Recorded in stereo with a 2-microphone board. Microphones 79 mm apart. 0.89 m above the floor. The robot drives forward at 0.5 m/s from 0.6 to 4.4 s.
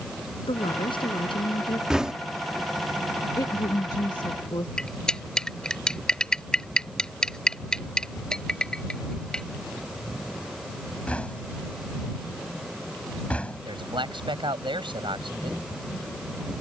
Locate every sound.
0.5 s a woman speaking: 80° left; by 1.8 s 85° left
1.9 s knocking: 5° right (ahead or behind)
3.4 s a woman speaking: 50° left (ahead or behind); by 4.7 s 60° left (ahead or behind)
4.8 s cutlery clinking: 10° left (ahead or behind)
11.1 s knocking: 15° left (ahead or behind)
13.7 s a man speaking: 80° right